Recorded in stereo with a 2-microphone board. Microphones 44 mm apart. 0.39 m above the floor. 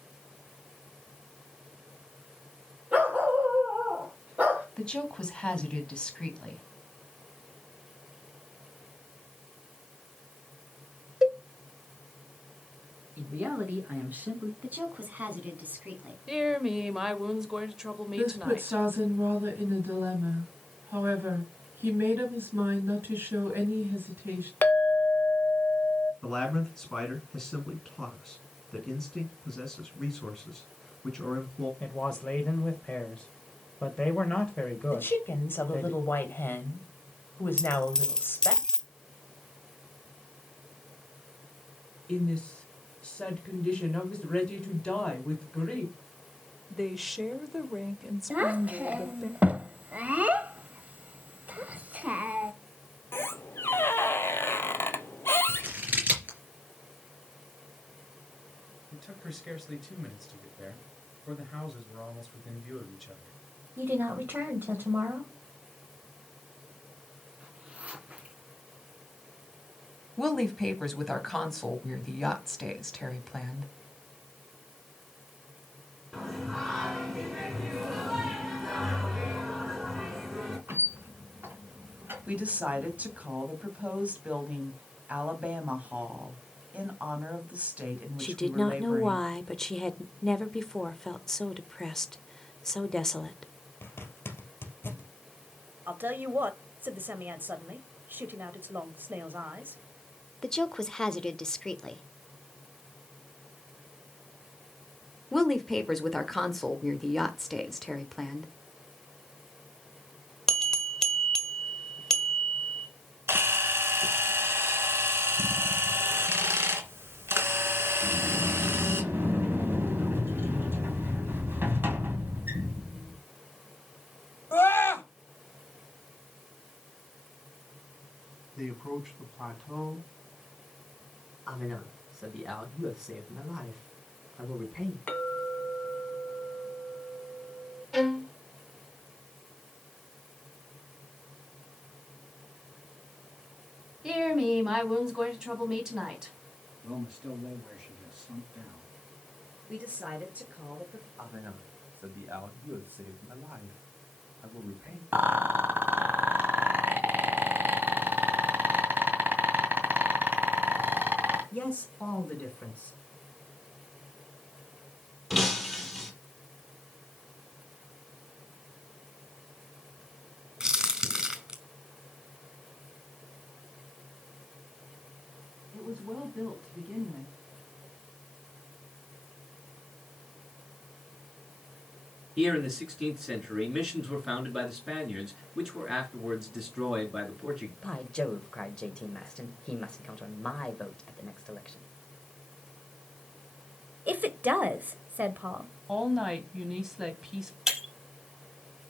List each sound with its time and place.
2.9 s a dog barking: 30° right (ahead or behind), 4.5 m
4.8 s a woman speaking: 20° left (ahead or behind), 2.5 m
11.2 s a cowbell: 20° right (ahead or behind), 0.9 m
13.2 s a man speaking: 40° right (ahead or behind), 4 m
14.6 s a woman speaking: 40° right (ahead or behind), 3 m
16.3 s a woman speaking: 15° right (ahead or behind), 1.2 m
18.2 s a woman speaking: 55° right (ahead or behind), 4 m
24.6 s a clink: 45° left (ahead or behind), 0.9 m
26.2 s a man speaking: 5° left (ahead or behind), 4 m
31.8 s a man speaking: 15° left (ahead or behind), 1.6 m
34.9 s a woman speaking: 55° left (ahead or behind), 2 m
37.6 s a dropped coin: 15° left (ahead or behind), 0.8 m
42.1 s a woman speaking: 10° left (ahead or behind), 3 m
46.7 s a woman speaking: 5° right (ahead or behind), 1.4 m
48.3 s a child speaking: 35° right (ahead or behind), 0.9 m
53.1 s a squeak: 65° left (ahead or behind), 0.8 m
55.5 s scissors: 40° right (ahead or behind), 3 m
58.9 s a man speaking: 5° right (ahead or behind), 4.5 m
63.8 s a woman speaking: 50° right (ahead or behind), 2 m
67.4 s a zipper: 30° right (ahead or behind), 4 m
70.2 s a woman speaking: 5° left (ahead or behind), 2 m
76.1 s singing: 5° right (ahead or behind), 4.5 m
80.7 s a squeak: 60° right (ahead or behind), 2.5 m
82.3 s a woman speaking: 35° right (ahead or behind), 2.5 m
88.2 s a woman speaking: 10° left (ahead or behind), 0.9 m
93.8 s a zipper: 65° left (ahead or behind), 2.5 m
95.9 s a woman speaking: 50° right (ahead or behind), 1.4 m
100.4 s a woman speaking: 15° left (ahead or behind), 0.8 m
105.3 s a woman speaking: 5° left (ahead or behind), 1.0 m
110.5 s a bell: 10° left (ahead or behind), 1.6 m
113.3 s a camera shutter: 65° right (ahead or behind), 2.5 m
118.0 s a sliding door: 55° right (ahead or behind), 2.5 m
124.5 s a scream: 60° left (ahead or behind), 2.0 m
128.6 s a man speaking: 5° right (ahead or behind), 3 m
131.5 s a man speaking: 10° right (ahead or behind), 2.5 m
135.1 s a clink: 35° left (ahead or behind), 2.5 m
137.9 s a violin: 5° right (ahead or behind), 0.7 m
144.0 s a woman speaking: 15° right (ahead or behind), 3 m
146.8 s a man speaking: 15° right (ahead or behind), 5 m
149.7 s a woman speaking: 35° right (ahead or behind), 5.5 m
151.2 s a man speaking: 55° right (ahead or behind), 3 m
155.1 s a rattle: 50° right (ahead or behind), 2 m
161.5 s a man speaking: 30° left (ahead or behind), 3.5 m
165.3 s breaking glass: 5° right (ahead or behind), 4 m
170.6 s a crack: 15° right (ahead or behind), 4.5 m
175.7 s a woman speaking: 20° right (ahead or behind), 3.5 m
182.4 s a man speaking: 15° right (ahead or behind), 4.5 m
187.8 s a man speaking: 20° left (ahead or behind), 1.6 m
194.1 s a woman speaking: 45° right (ahead or behind), 1.3 m
195.9 s a woman speaking: 10° right (ahead or behind), 2.5 m
197.7 s breaking glass: 10° right (ahead or behind), 4 m